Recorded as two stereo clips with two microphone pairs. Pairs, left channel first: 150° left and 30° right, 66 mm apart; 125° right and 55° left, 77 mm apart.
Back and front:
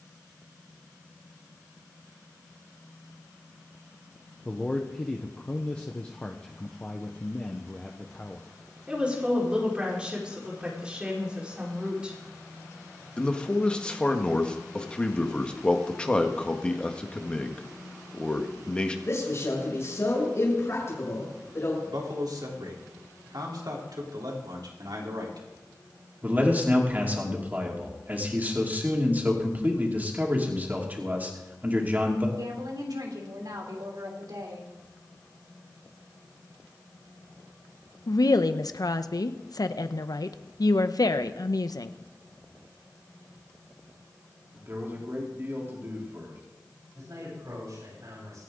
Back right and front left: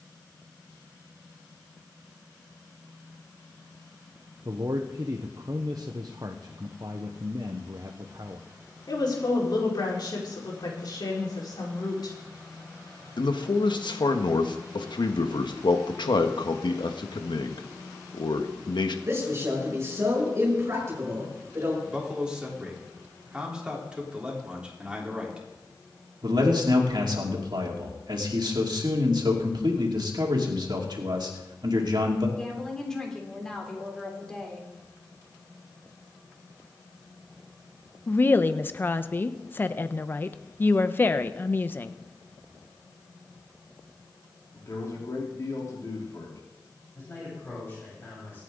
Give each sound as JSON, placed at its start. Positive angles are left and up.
{"t": 4.5, "sound": "a man speaking", "azimuth_deg": 80, "distance_m": 1.0}
{"t": 8.9, "sound": "a woman speaking", "azimuth_deg": -105, "distance_m": 4.5}
{"t": 13.2, "sound": "a man speaking", "azimuth_deg": -135, "distance_m": 1.3}
{"t": 19.1, "sound": "a man speaking", "azimuth_deg": 105, "distance_m": 6.5}
{"t": 21.9, "sound": "a man speaking", "azimuth_deg": -25, "distance_m": 3.5}
{"t": 26.2, "sound": "a man speaking", "azimuth_deg": 35, "distance_m": 2.5}
{"t": 32.4, "sound": "a woman speaking", "azimuth_deg": -45, "distance_m": 3.0}
{"t": 38.1, "sound": "a woman speaking", "azimuth_deg": 170, "distance_m": 0.8}
{"t": 44.5, "sound": "a man speaking", "azimuth_deg": -85, "distance_m": 3.5}
{"t": 47.0, "sound": "a man speaking", "azimuth_deg": -65, "distance_m": 9.5}